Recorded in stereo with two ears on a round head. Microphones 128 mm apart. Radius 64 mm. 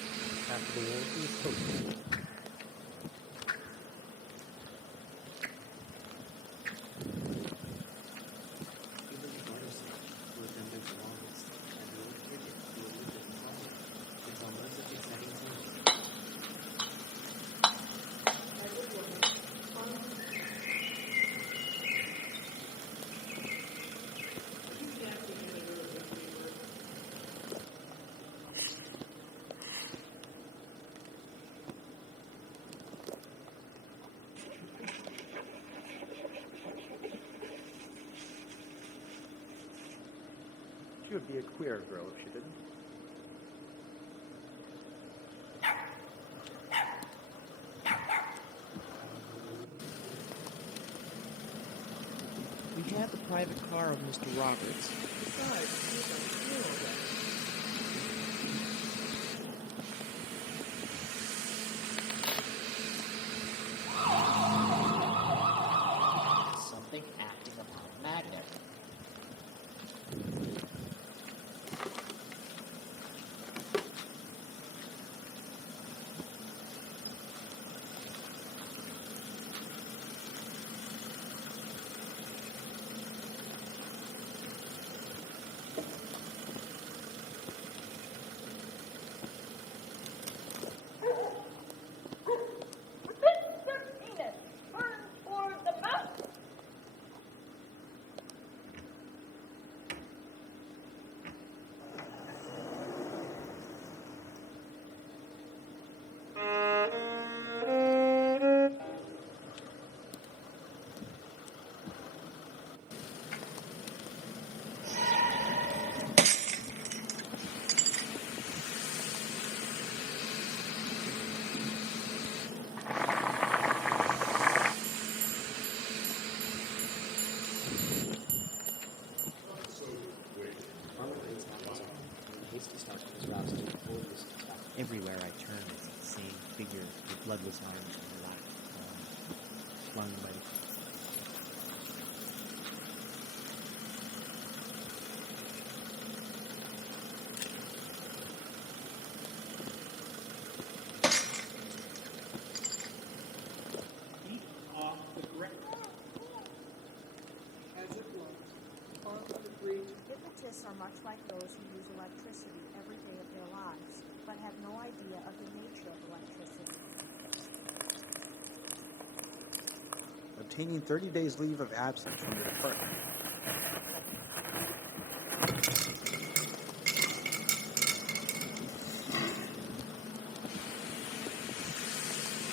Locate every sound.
0.5 s a man speaking: 30° right (ahead or behind), 0.8 m
2.1 s a whoosh: 35° left (ahead or behind), 3 m
5.4 s a whoosh: 70° right (ahead or behind), 1.7 m
9.1 s a man speaking: 60° left (ahead or behind), 4 m
15.9 s hammering: 10° right (ahead or behind), 0.8 m
18.6 s a woman speaking: 35° right (ahead or behind), 6 m
20.2 s a bird: 60° left (ahead or behind), 3.5 m
24.7 s a woman speaking: 55° left (ahead or behind), 4.5 m
28.5 s a whoosh: 15° right (ahead or behind), 6 m
34.4 s dishes clattering: 55° right (ahead or behind), 0.9 m
41.0 s a man speaking: 15° left (ahead or behind), 1.2 m
45.6 s a dog barking: 50° left (ahead or behind), 3 m
49.0 s a man speaking: 45° right (ahead or behind), 10 m
52.8 s a woman speaking: 65° left (ahead or behind), 0.7 m
55.1 s a woman speaking: 60° left (ahead or behind), 2.5 m
62.0 s a crack: 10° left (ahead or behind), 1.5 m
63.9 s a siren: 45° right (ahead or behind), 8 m
66.5 s a man speaking: 35° left (ahead or behind), 3 m
71.7 s a drawer: centre (ahead or behind), 0.7 m
77.0 s a squeak: 10° right (ahead or behind), 0.6 m
85.8 s dripping: 55° right (ahead or behind), 2.5 m
91.0 s a dog barking: 50° left (ahead or behind), 2.5 m
93.2 s a shout: 10° left (ahead or behind), 1.3 m
98.7 s a cupboard door: 60° right (ahead or behind), 1.2 m
101.8 s a sliding door: 20° left (ahead or behind), 0.7 m
106.4 s a violin: 20° right (ahead or behind), 0.9 m
108.8 s a piano: 5° left (ahead or behind), 5 m
113.3 s a drawer: 75° left (ahead or behind), 4.5 m
114.8 s a shout: 60° right (ahead or behind), 6.5 m
116.2 s breaking glass: 55° right (ahead or behind), 0.8 m
122.8 s boiling: 10° left (ahead or behind), 0.7 m
124.8 s a bell: 70° right (ahead or behind), 3.5 m
129.4 s a man speaking: 75° right (ahead or behind), 6.5 m
131.0 s a man speaking: 35° left (ahead or behind), 3.5 m
134.8 s a man speaking: 50° right (ahead or behind), 0.5 m
140.5 s keys jangling: 50° left (ahead or behind), 2 m
147.4 s a camera shutter: 70° left (ahead or behind), 2.5 m
151.0 s breaking glass: 5° right (ahead or behind), 1.1 m
154.2 s a man speaking: 70° right (ahead or behind), 2.5 m
155.6 s a child speaking: 40° left (ahead or behind), 4 m
157.7 s a woman speaking: 45° right (ahead or behind), 3 m
160.1 s a woman speaking: 20° left (ahead or behind), 1.4 m
166.7 s frying: 15° right (ahead or behind), 3 m
170.4 s a man speaking: 25° left (ahead or behind), 0.5 m
172.1 s crumpling: 15° right (ahead or behind), 1.1 m
175.5 s a pop: 70° right (ahead or behind), 4.5 m
178.7 s dishes clattering: 25° left (ahead or behind), 5.5 m